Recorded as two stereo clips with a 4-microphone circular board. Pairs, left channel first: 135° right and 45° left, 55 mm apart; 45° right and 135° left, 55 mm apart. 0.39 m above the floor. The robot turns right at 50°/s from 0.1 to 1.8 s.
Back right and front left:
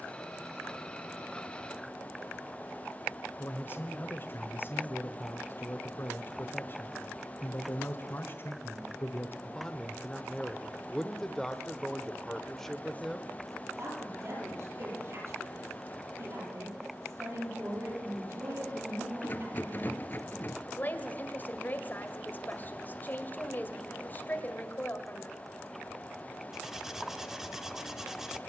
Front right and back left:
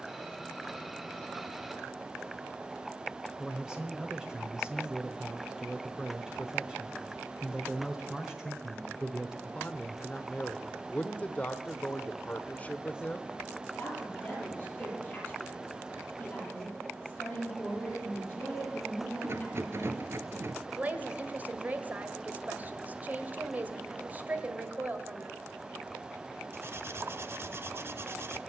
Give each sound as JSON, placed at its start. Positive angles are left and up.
{"t": 3.4, "sound": "a man speaking", "azimuth_deg": -150, "distance_m": 1.3}
{"t": 9.4, "sound": "a man speaking", "azimuth_deg": -75, "distance_m": 0.9}
{"t": 10.9, "sound": "a man speaking", "azimuth_deg": -60, "distance_m": 1.2}
{"t": 13.8, "sound": "a woman speaking", "azimuth_deg": 20, "distance_m": 9.0}
{"t": 19.2, "sound": "a rattle", "azimuth_deg": 170, "distance_m": 1.0}
{"t": 20.7, "sound": "a woman speaking", "azimuth_deg": -175, "distance_m": 2.0}
{"t": 26.5, "sound": "cutlery clinking", "azimuth_deg": 125, "distance_m": 0.9}